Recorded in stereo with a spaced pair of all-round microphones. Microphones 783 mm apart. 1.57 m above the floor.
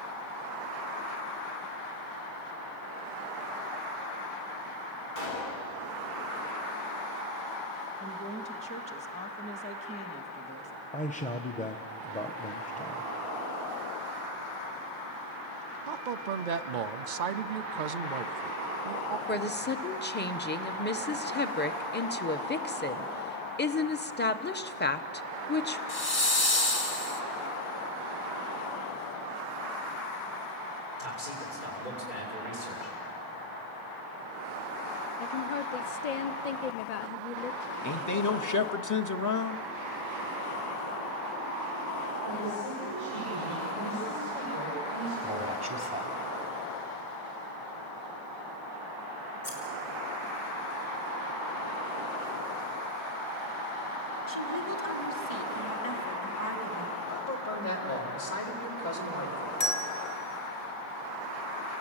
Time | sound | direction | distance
5.2 | a pop | 85° left | 9.5 m
8.0 | a woman speaking | 10° left (ahead or behind) | 1.9 m
10.9 | a man speaking | 10° left (ahead or behind) | 0.8 m
15.9 | a man speaking | 75° right (ahead or behind) | 0.7 m
19.3 | a woman speaking | 15° left (ahead or behind) | 0.8 m
25.9 | a hiss | 30° left (ahead or behind) | 1.3 m
31.0 | a man speaking | 85° left | 6.5 m
35.2 | a woman speaking | 60° left (ahead or behind) | 0.6 m
37.8 | a man speaking | 25° left (ahead or behind) | 0.6 m
42.2 | a woman speaking | 35° left (ahead or behind) | 8.5 m
45.2 | a man speaking | 20° right (ahead or behind) | 3 m
49.4 | scissors | 60° left (ahead or behind) | 5 m
54.3 | a woman speaking | 25° left (ahead or behind) | 2.5 m
57.1 | a man speaking | 65° left (ahead or behind) | 3.5 m
59.6 | a bell | 65° left (ahead or behind) | 1.9 m